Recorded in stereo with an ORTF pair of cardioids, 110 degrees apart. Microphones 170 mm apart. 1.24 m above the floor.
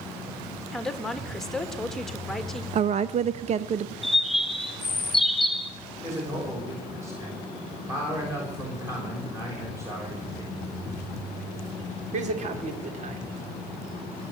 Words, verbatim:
Count of Monte Cristo told you to write to... Arrived where they could get good... There's a normal weakness. Far enough from common, I am sorry. Here's a copy of the time.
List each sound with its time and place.
0.7 s a woman speaking: straight ahead, 2.5 m
2.7 s a woman speaking: 45° right, 0.7 m
4.0 s a bird: straight ahead, 2.5 m
6.0 s a man speaking: 20° right, 6.5 m
12.1 s a man speaking: 50° right, 3.5 m